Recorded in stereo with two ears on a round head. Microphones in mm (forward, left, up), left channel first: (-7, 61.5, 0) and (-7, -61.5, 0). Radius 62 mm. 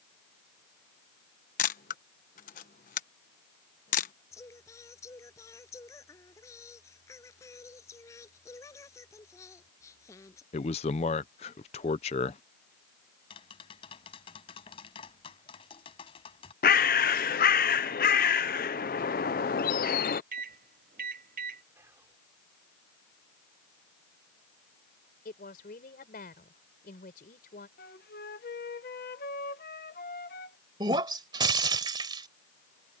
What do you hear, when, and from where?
1.6 s a camera shutter: 70° left (ahead or behind)
4.3 s singing: 25° left (ahead or behind)
10.5 s a man speaking: 50° left (ahead or behind)
13.3 s tapping: 40° left (ahead or behind)
16.6 s a bird: 80° left
20.3 s a microwave: 70° right (ahead or behind)
21.8 s whispering: 20° right (ahead or behind)
25.2 s a woman speaking: 80° left
27.8 s a flute: 80° left
30.8 s breaking glass: 35° right (ahead or behind)